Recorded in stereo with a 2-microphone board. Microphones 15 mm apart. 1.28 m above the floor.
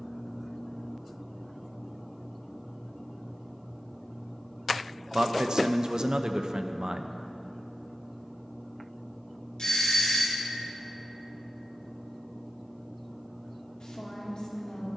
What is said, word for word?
Bob Fitzsimmons was another good friend of mine.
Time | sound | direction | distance
5.1 | a man speaking | 55° right (ahead or behind) | 0.5 m
9.6 | a doorbell | 60° left (ahead or behind) | 1.9 m
13.8 | a woman speaking | 70° left (ahead or behind) | 2 m